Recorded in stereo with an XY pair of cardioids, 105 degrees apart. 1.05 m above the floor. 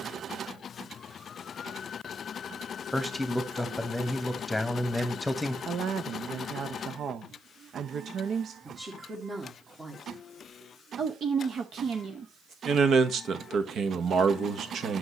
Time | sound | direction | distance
2.9 | a man speaking | 10° left | 1.3 m
5.7 | a woman speaking | 60° right | 0.6 m
8.6 | a woman speaking | 25° right | 1.7 m
11.0 | a woman speaking | 55° right | 0.7 m
12.7 | a man speaking | 60° right | 1.0 m